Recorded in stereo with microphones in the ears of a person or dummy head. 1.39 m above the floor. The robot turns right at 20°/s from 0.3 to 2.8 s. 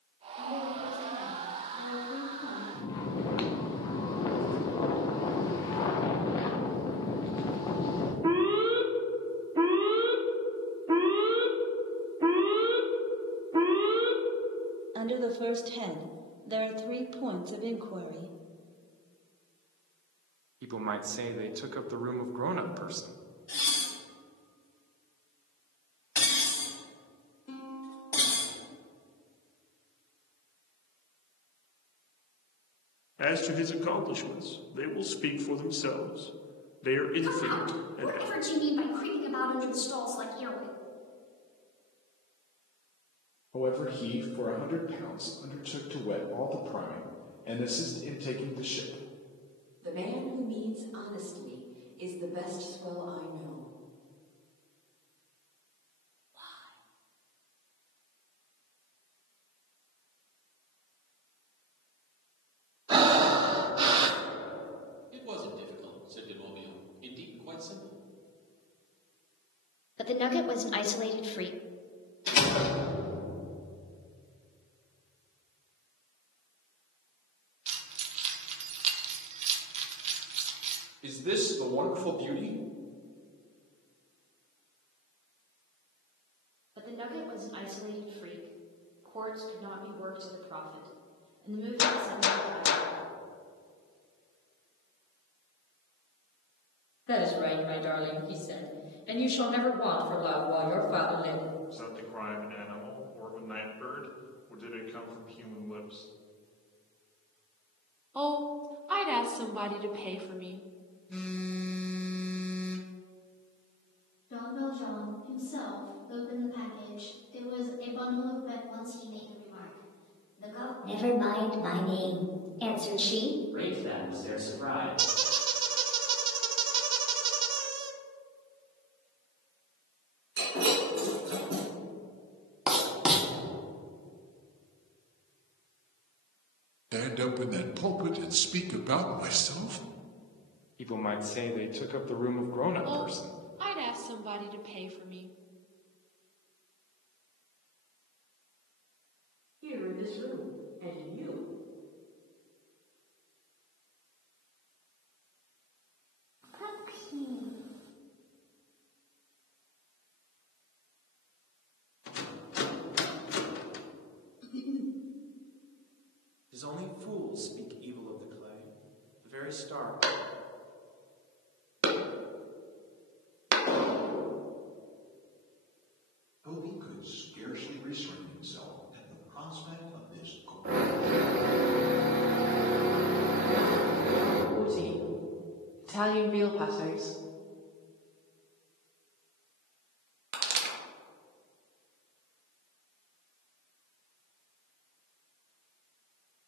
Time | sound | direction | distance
0.4 | a woman speaking | 25° right | 2.5 m
2.7 | snoring | 25° left (ahead or behind) | 0.6 m
8.2 | an alarm | 25° right (ahead or behind) | 0.6 m
14.9 | a woman speaking | 30° right (ahead or behind) | 0.6 m
20.6 | a man speaking | 65° right (ahead or behind) | 0.6 m
23.5 | dishes clattering | 15° left (ahead or behind) | 2 m
27.5 | a guitar | 45° left (ahead or behind) | 2.5 m
33.2 | a man speaking | 50° left (ahead or behind) | 0.6 m
37.2 | a woman speaking | 75° left (ahead or behind) | 1.8 m
43.5 | a man speaking | 30° left (ahead or behind) | 0.6 m
49.8 | a woman speaking | 80° right | 2.0 m
56.3 | whispering | 10° right (ahead or behind) | 0.6 m
62.9 | breathing | 30° right (ahead or behind) | 0.6 m
65.1 | a man speaking | 45° right (ahead or behind) | 1.9 m
70.0 | a woman speaking | 30° left (ahead or behind) | 0.7 m
72.3 | a door slam | 60° left (ahead or behind) | 3 m
77.7 | keys jangling | 40° right (ahead or behind) | 0.8 m
81.0 | a man speaking | 35° right (ahead or behind) | 0.9 m
86.8 | a woman speaking | 20° right (ahead or behind) | 0.7 m
91.8 | a gunshot | 60° left (ahead or behind) | 0.6 m
97.1 | a woman speaking | 60° left (ahead or behind) | 1.8 m
101.7 | a man speaking | 10° left (ahead or behind) | 1.3 m
108.2 | a woman speaking | 10° right (ahead or behind) | 0.8 m
111.1 | a phone buzzing | 5° left (ahead or behind) | 0.8 m
114.3 | a woman speaking | 40° left (ahead or behind) | 2.5 m
118.7 | a woman speaking | 55° left (ahead or behind) | 2.5 m
120.8 | a woman speaking | 5° left (ahead or behind) | 1.8 m
123.5 | a man speaking | 35° right (ahead or behind) | 3 m
125.0 | a squeak | 30° right (ahead or behind) | 0.6 m
130.4 | breaking glass | 50° right (ahead or behind) | 2.0 m
132.7 | writing | 5° right (ahead or behind) | 1.3 m
136.9 | a man speaking | 70° right (ahead or behind) | 0.7 m
140.8 | a man speaking | 40° left (ahead or behind) | 0.6 m
142.8 | a woman speaking | 40° right (ahead or behind) | 0.6 m
149.6 | a woman speaking | 55° right (ahead or behind) | 1.1 m
156.4 | a child speaking | 15° right (ahead or behind) | 0.6 m
162.1 | a rattle | 55° left (ahead or behind) | 0.7 m
164.4 | a giggle | 50° left (ahead or behind) | 0.9 m
166.5 | a man speaking | 75° right (ahead or behind) | 1.1 m
170.0 | a clap | 75° right (ahead or behind) | 1.0 m
173.7 | an explosion | 15° left (ahead or behind) | 1.9 m
176.4 | a man speaking | 15° right (ahead or behind) | 2.5 m
180.7 | a drill | 50° right (ahead or behind) | 1.1 m
184.5 | a woman speaking | 10° left (ahead or behind) | 0.6 m
190.3 | a pop | 60° right (ahead or behind) | 1.1 m